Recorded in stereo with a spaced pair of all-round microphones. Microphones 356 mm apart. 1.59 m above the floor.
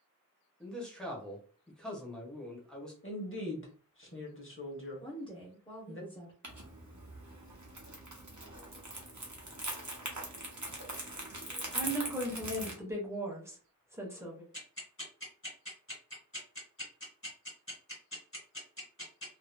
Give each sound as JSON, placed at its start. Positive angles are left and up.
{"t": 0.6, "sound": "a man speaking", "side_deg": 0, "distance_m": 1.2}
{"t": 3.0, "sound": "a woman speaking", "side_deg": 35, "distance_m": 1.1}
{"t": 5.0, "sound": "a woman speaking", "side_deg": 15, "distance_m": 0.7}
{"t": 6.4, "sound": "crumpling", "side_deg": -55, "distance_m": 0.8}
{"t": 11.7, "sound": "a woman speaking", "side_deg": -10, "distance_m": 1.0}
{"t": 14.5, "sound": "ticking", "side_deg": 40, "distance_m": 1.8}